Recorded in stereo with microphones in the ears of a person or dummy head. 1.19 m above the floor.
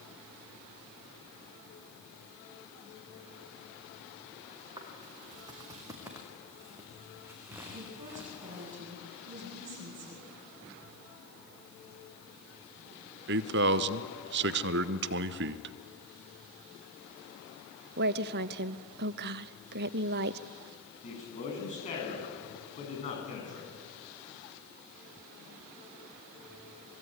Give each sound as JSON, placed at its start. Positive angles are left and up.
{"t": 4.8, "sound": "footsteps", "side_deg": -20, "distance_m": 4.5}
{"t": 7.7, "sound": "a woman speaking", "side_deg": -35, "distance_m": 7.0}
{"t": 13.3, "sound": "a man speaking", "side_deg": -60, "distance_m": 0.9}
{"t": 18.0, "sound": "a woman speaking", "side_deg": -60, "distance_m": 1.0}
{"t": 21.0, "sound": "a man speaking", "side_deg": 40, "distance_m": 8.5}